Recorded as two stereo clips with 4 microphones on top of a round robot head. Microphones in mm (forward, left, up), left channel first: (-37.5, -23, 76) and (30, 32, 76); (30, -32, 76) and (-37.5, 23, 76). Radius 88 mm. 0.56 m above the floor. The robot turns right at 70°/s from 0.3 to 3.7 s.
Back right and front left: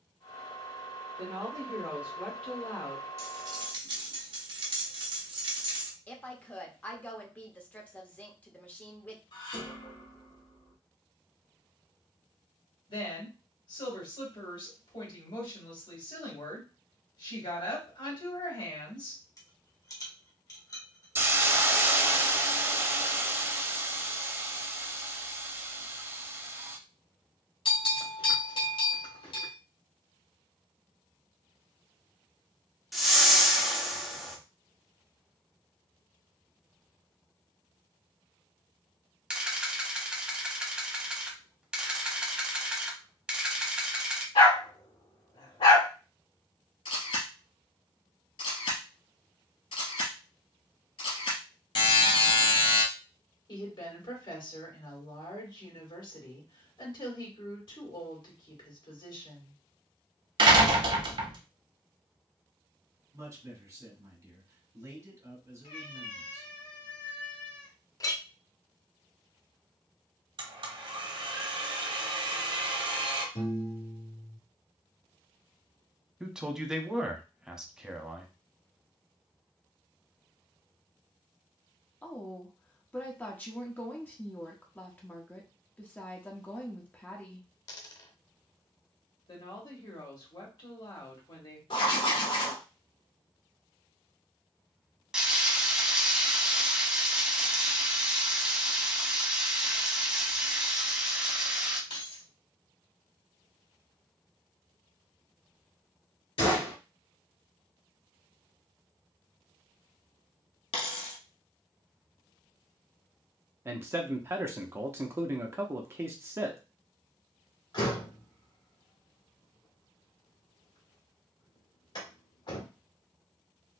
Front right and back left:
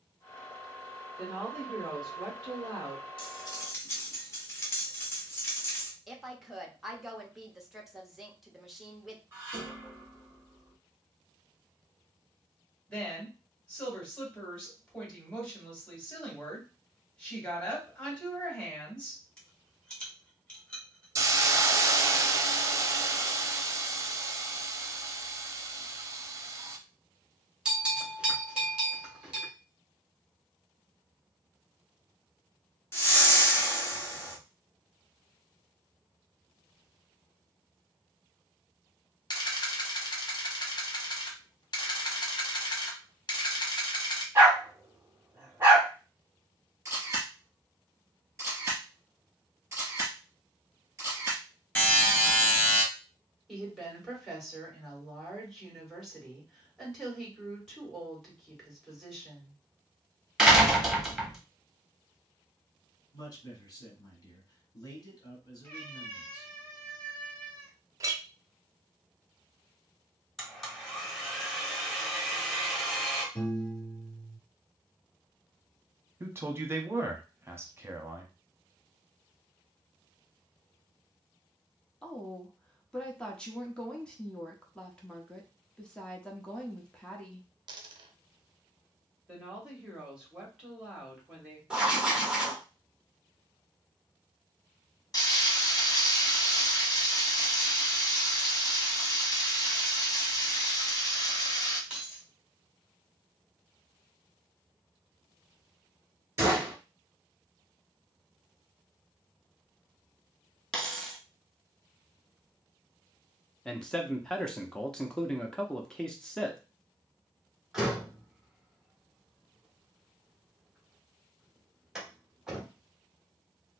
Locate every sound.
1.2 s a woman speaking: 55° left, 1.8 m; by 3.1 s 175° right, 1.8 m
3.2 s cutlery clinking: 20° right, 1.3 m; by 5.9 s 20° left, 1.3 m
6.1 s a woman speaking: 140° right, 1.1 m
9.3 s dishes clattering: 155° right, 2 m
12.9 s a woman speaking: 125° right, 2 m
19.4 s a rattle: 115° right, 1.7 m
21.1 s a hiss: 95° left, 0.7 m
27.6 s a bell: 140° right, 1.9 m
32.9 s a whoosh: 50° right, 1.3 m
39.3 s a camera shutter: 35° right, 1.3 m
44.4 s a dog barking: 155° right, 2 m
46.9 s a camera shutter: 160° right, 2 m
51.8 s a buzzer: 115° right, 1.7 m
53.5 s a woman speaking: 130° right, 2.5 m
60.4 s a door slam: 55° left, 1.1 m
63.1 s a man speaking: straight ahead, 1.9 m
65.6 s a cat meowing: 110° right, 1.6 m
68.0 s a clink: straight behind, 0.6 m
70.4 s a blender: 45° left, 1.5 m
73.3 s a piano: 120° right, 2.5 m
76.2 s a man speaking: 115° left, 1.0 m
82.0 s a woman speaking: 105° right, 1.0 m
87.7 s a dropped coin: 175° left, 0.6 m
89.3 s a woman speaking: 140° right, 2 m
91.7 s writing: 140° right, 1.2 m
95.1 s frying: 35° right, 1.5 m
101.9 s keys jangling: 140° right, 1.9 m
106.4 s a gunshot: 160° right, 2 m
110.7 s a dropped coin: 120° right, 0.8 m
113.7 s a man speaking: 35° left, 0.6 m
117.7 s a door slam: 140° right, 1.5 m